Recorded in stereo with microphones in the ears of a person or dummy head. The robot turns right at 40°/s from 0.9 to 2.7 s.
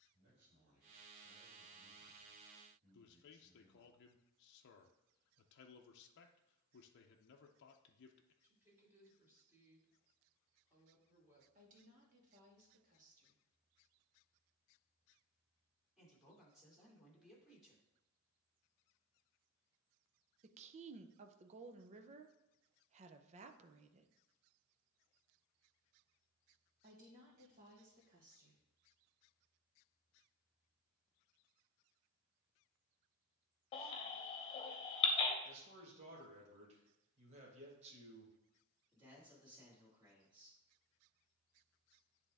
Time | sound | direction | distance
0.1 | a man speaking | 70° right | 3.5 m
2.9 | a man speaking | 65° left (ahead or behind) | 0.6 m
8.4 | a woman speaking | 15° right (ahead or behind) | 3 m
11.6 | a woman speaking | 45° right (ahead or behind) | 2 m
16.0 | a man speaking | 5° right (ahead or behind) | 3 m
20.4 | a woman speaking | 40° right (ahead or behind) | 0.7 m
26.8 | a woman speaking | 40° right (ahead or behind) | 1.5 m
33.7 | a baby crying | 35° left (ahead or behind) | 1.2 m
35.5 | a man speaking | 35° right (ahead or behind) | 1.6 m
38.9 | a man speaking | 20° right (ahead or behind) | 3.5 m